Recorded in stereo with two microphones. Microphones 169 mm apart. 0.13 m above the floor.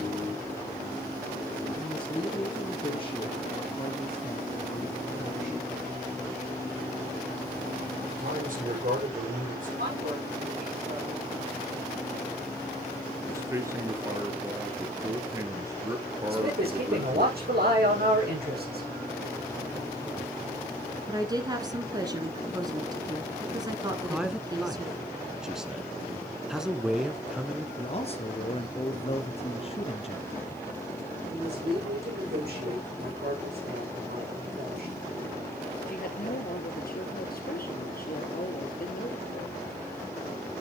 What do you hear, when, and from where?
1.8 s a woman speaking: 25° left (ahead or behind), 2.5 m; by 5.6 s 50° left (ahead or behind), 2.5 m
8.2 s a man speaking: 55° right (ahead or behind), 6 m
9.8 s a woman speaking: 70° right (ahead or behind), 8 m
13.3 s a man speaking: 15° right (ahead or behind), 1.5 m
16.3 s a man speaking: 70° right (ahead or behind), 8.5 m
21.1 s a woman speaking: 25° right (ahead or behind), 1.4 m
23.9 s a man speaking: 5° right (ahead or behind), 1.0 m
27.8 s a man speaking: 35° left (ahead or behind), 1.3 m
31.3 s a woman speaking: 70° right (ahead or behind), 7 m
35.9 s a woman speaking: 60° left (ahead or behind), 2.5 m